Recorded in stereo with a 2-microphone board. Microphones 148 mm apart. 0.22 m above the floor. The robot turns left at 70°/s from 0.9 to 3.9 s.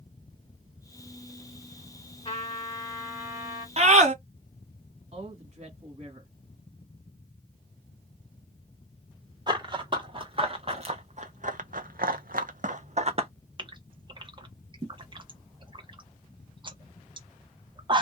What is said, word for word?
Ah! Oh, the dreadful river.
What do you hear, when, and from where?
2.2 s a trumpet: 50° left, 2.5 m; by 3.7 s 45° right, 2.5 m
3.8 s a scream: 45° right (ahead or behind), 2 m; by 4.1 s 50° right (ahead or behind), 2 m
5.1 s a man speaking: 45° right (ahead or behind), 2 m
9.5 s running footsteps: 30° right (ahead or behind), 1.6 m; by 13.3 s 40° right (ahead or behind), 0.8 m
13.6 s a gasp: 30° right (ahead or behind), 1.2 m